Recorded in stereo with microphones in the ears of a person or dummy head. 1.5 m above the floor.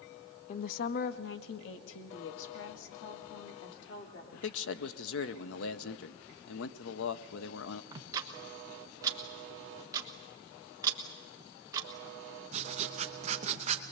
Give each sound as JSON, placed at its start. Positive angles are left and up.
{"t": 0.5, "sound": "a woman speaking", "side_deg": 45, "distance_m": 0.5}
{"t": 4.3, "sound": "a man speaking", "side_deg": 80, "distance_m": 0.8}
{"t": 7.9, "sound": "ticking", "side_deg": -15, "distance_m": 1.2}
{"t": 12.5, "sound": "writing", "side_deg": -35, "distance_m": 0.9}